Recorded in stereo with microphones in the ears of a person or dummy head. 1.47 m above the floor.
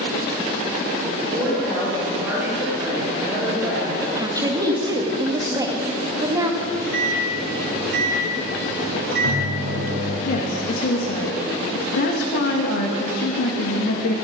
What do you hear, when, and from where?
1.0 s a woman speaking: 15° right (ahead or behind), 5.5 m
4.0 s a woman speaking: 20° right (ahead or behind), 1.7 m
6.6 s a microwave: 70° right (ahead or behind), 3 m
10.2 s a woman speaking: 65° left (ahead or behind), 1.6 m